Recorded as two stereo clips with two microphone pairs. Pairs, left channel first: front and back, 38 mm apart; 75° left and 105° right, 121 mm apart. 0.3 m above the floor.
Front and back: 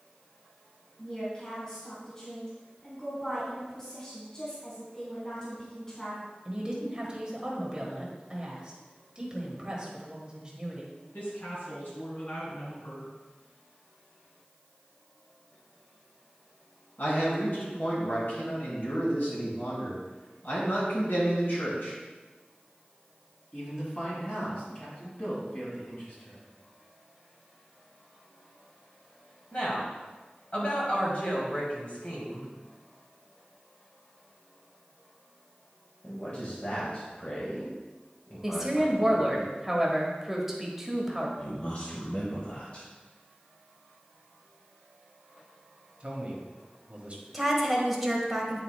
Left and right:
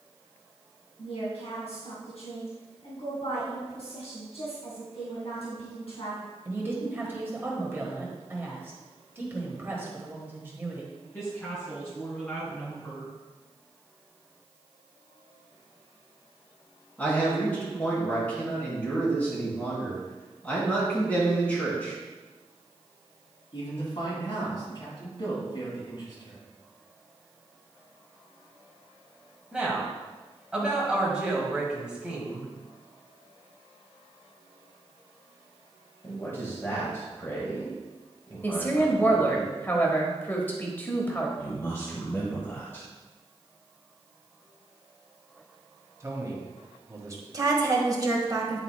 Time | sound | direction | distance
1.0 | a woman speaking | 75° left | 2.5 m
6.5 | a woman speaking | 145° right | 1.5 m
11.1 | a woman speaking | 10° left | 2.5 m
17.0 | a man speaking | 5° left | 3 m
23.5 | a man speaking | 35° left | 3 m
29.5 | a woman speaking | 25° right | 2.0 m
36.0 | a man speaking | 25° left | 1.5 m
38.4 | a woman speaking | 120° left | 1.2 m
41.4 | a man speaking | 20° left | 1.1 m
46.0 | a man speaking | 150° right | 1.3 m
47.3 | a woman speaking | 90° right | 1.3 m